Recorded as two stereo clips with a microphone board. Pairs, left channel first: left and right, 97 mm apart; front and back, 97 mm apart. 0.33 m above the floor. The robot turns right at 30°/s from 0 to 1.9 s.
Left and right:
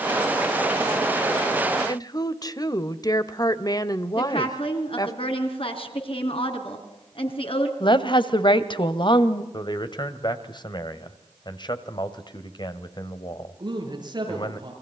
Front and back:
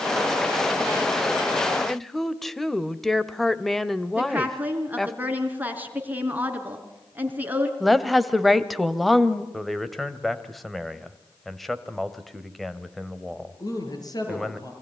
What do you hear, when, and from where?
1.9 s a woman speaking: 85° left, 1.2 m
4.2 s a woman speaking: 110° left, 4.5 m
7.8 s a woman speaking: 90° left, 1.5 m
9.5 s a man speaking: 90° left, 1.8 m
13.6 s a woman speaking: 45° right, 7.5 m